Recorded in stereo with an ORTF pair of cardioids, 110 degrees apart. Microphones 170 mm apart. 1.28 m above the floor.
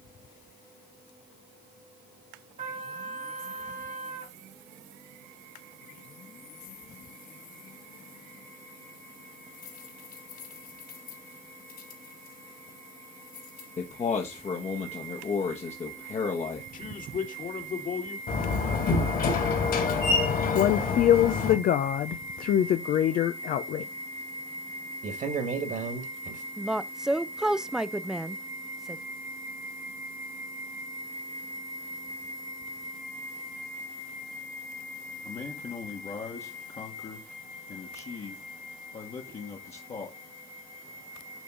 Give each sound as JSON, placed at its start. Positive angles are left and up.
{"t": 2.6, "sound": "a trumpet", "azimuth_deg": -45, "distance_m": 2.0}
{"t": 9.5, "sound": "keys jangling", "azimuth_deg": 60, "distance_m": 3.5}
{"t": 13.8, "sound": "a man speaking", "azimuth_deg": 40, "distance_m": 1.3}
{"t": 16.7, "sound": "a man speaking", "azimuth_deg": 50, "distance_m": 2.0}
{"t": 18.3, "sound": "a door slam", "azimuth_deg": 60, "distance_m": 3.0}
{"t": 20.6, "sound": "a woman speaking", "azimuth_deg": 60, "distance_m": 0.6}
{"t": 25.0, "sound": "a man speaking", "azimuth_deg": -50, "distance_m": 2.0}
{"t": 26.6, "sound": "a woman speaking", "azimuth_deg": -5, "distance_m": 0.6}
{"t": 35.2, "sound": "a man speaking", "azimuth_deg": 40, "distance_m": 1.5}